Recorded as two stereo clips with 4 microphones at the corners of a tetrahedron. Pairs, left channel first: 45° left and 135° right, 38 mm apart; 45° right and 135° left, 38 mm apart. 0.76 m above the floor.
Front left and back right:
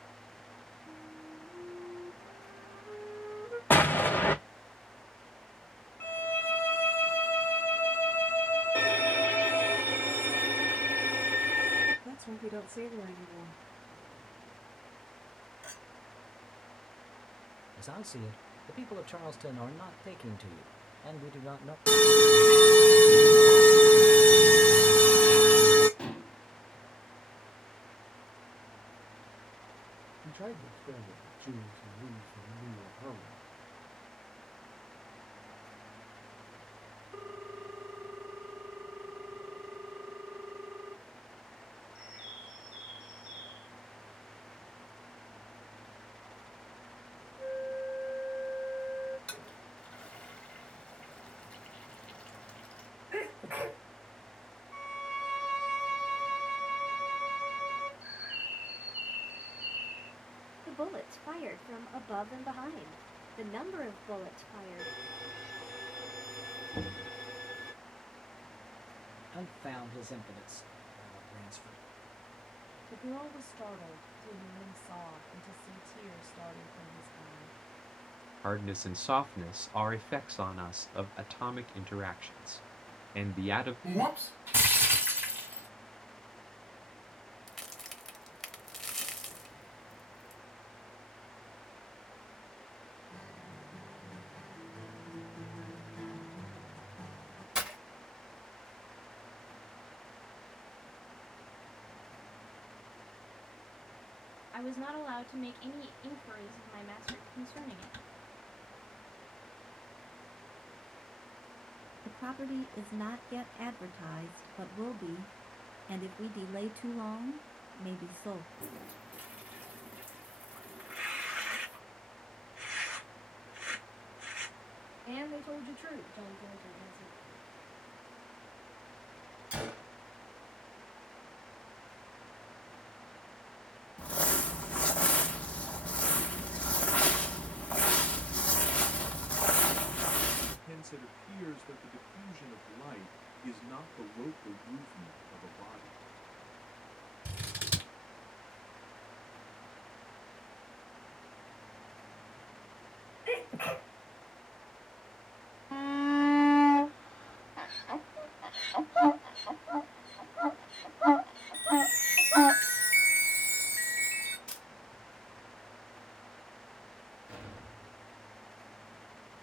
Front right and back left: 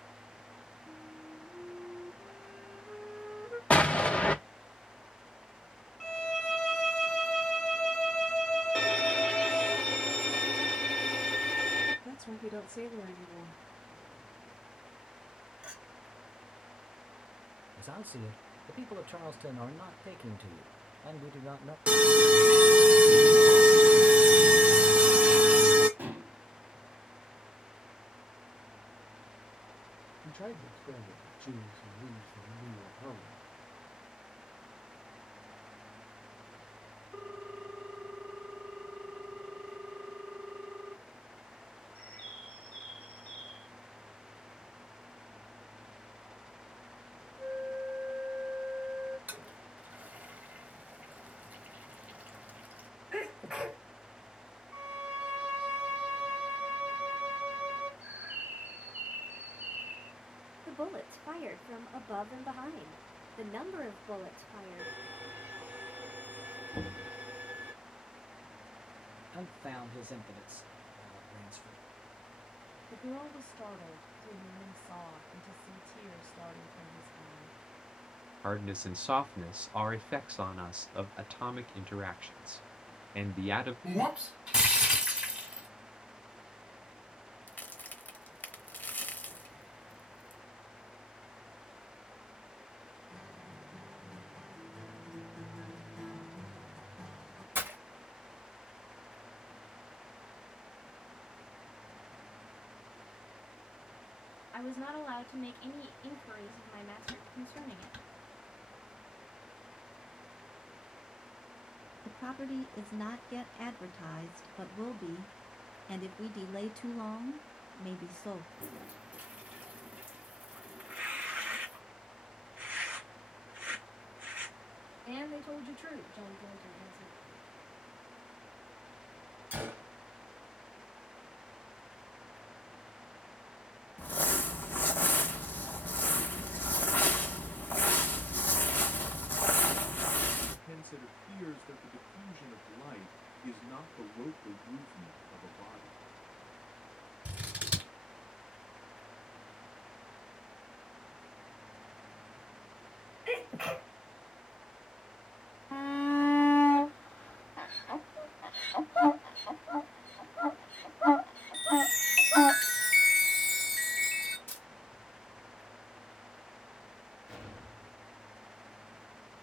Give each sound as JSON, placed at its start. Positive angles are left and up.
{"t": 0.9, "sound": "a flute", "azimuth_deg": -155, "distance_m": 0.8}
{"t": 3.7, "sound": "an explosion", "azimuth_deg": 10, "distance_m": 0.6}
{"t": 6.0, "sound": "a violin", "azimuth_deg": 30, "distance_m": 1.1}
{"t": 8.8, "sound": "a violin", "azimuth_deg": -120, "distance_m": 0.8}
{"t": 12.1, "sound": "a woman speaking", "azimuth_deg": -120, "distance_m": 0.9}
{"t": 15.6, "sound": "a clink", "azimuth_deg": -160, "distance_m": 1.8}
{"t": 17.8, "sound": "a man speaking", "azimuth_deg": 120, "distance_m": 0.7}
{"t": 21.9, "sound": "an alarm", "azimuth_deg": 95, "distance_m": 0.8}
{"t": 26.0, "sound": "dishes clattering", "azimuth_deg": 110, "distance_m": 0.7}
{"t": 30.2, "sound": "a man speaking", "azimuth_deg": -95, "distance_m": 0.9}
{"t": 37.1, "sound": "a ringtone", "azimuth_deg": -175, "distance_m": 0.6}
{"t": 42.0, "sound": "a bird", "azimuth_deg": -80, "distance_m": 1.2}
{"t": 47.4, "sound": "a flute", "azimuth_deg": -160, "distance_m": 2.0}
{"t": 49.3, "sound": "a toilet flushing", "azimuth_deg": 105, "distance_m": 0.7}
{"t": 53.1, "sound": "a sneeze", "azimuth_deg": -155, "distance_m": 1.8}
{"t": 54.7, "sound": "a violin", "azimuth_deg": 155, "distance_m": 0.9}
{"t": 58.0, "sound": "a bird", "azimuth_deg": 170, "distance_m": 0.8}
{"t": 60.7, "sound": "a woman speaking", "azimuth_deg": 160, "distance_m": 1.0}
{"t": 64.8, "sound": "a violin", "azimuth_deg": 125, "distance_m": 0.9}
{"t": 66.7, "sound": "knocking", "azimuth_deg": -150, "distance_m": 0.8}
{"t": 69.3, "sound": "a man speaking", "azimuth_deg": 160, "distance_m": 0.7}
{"t": 72.9, "sound": "a woman speaking", "azimuth_deg": -15, "distance_m": 0.9}
{"t": 78.4, "sound": "a man speaking", "azimuth_deg": 175, "distance_m": 0.5}
{"t": 83.8, "sound": "breaking glass", "azimuth_deg": -160, "distance_m": 1.8}
{"t": 87.5, "sound": "a crack", "azimuth_deg": -35, "distance_m": 0.7}
{"t": 93.1, "sound": "a guitar", "azimuth_deg": 80, "distance_m": 0.7}
{"t": 97.5, "sound": "breaking glass", "azimuth_deg": 155, "distance_m": 1.1}
{"t": 104.5, "sound": "a woman speaking", "azimuth_deg": -20, "distance_m": 1.1}
{"t": 107.1, "sound": "dishes clattering", "azimuth_deg": -165, "distance_m": 1.8}
{"t": 112.0, "sound": "a woman speaking", "azimuth_deg": -105, "distance_m": 0.8}
{"t": 118.5, "sound": "a toilet flushing", "azimuth_deg": -175, "distance_m": 1.1}
{"t": 120.8, "sound": "tearing paper", "azimuth_deg": 165, "distance_m": 1.9}
{"t": 125.0, "sound": "a woman speaking", "azimuth_deg": -170, "distance_m": 2.0}
{"t": 129.5, "sound": "a gunshot", "azimuth_deg": 165, "distance_m": 1.0}
{"t": 134.0, "sound": "crumpling", "azimuth_deg": -15, "distance_m": 0.6}
{"t": 140.7, "sound": "a man speaking", "azimuth_deg": -25, "distance_m": 0.8}
{"t": 147.2, "sound": "scissors", "azimuth_deg": -170, "distance_m": 1.8}
{"t": 153.2, "sound": "a sneeze", "azimuth_deg": 50, "distance_m": 0.7}
{"t": 155.7, "sound": "a shout", "azimuth_deg": -15, "distance_m": 0.7}
{"t": 161.5, "sound": "a chime", "azimuth_deg": -140, "distance_m": 0.8}
{"t": 164.5, "sound": "a camera shutter", "azimuth_deg": -20, "distance_m": 1.2}
{"t": 167.3, "sound": "an explosion", "azimuth_deg": -145, "distance_m": 1.0}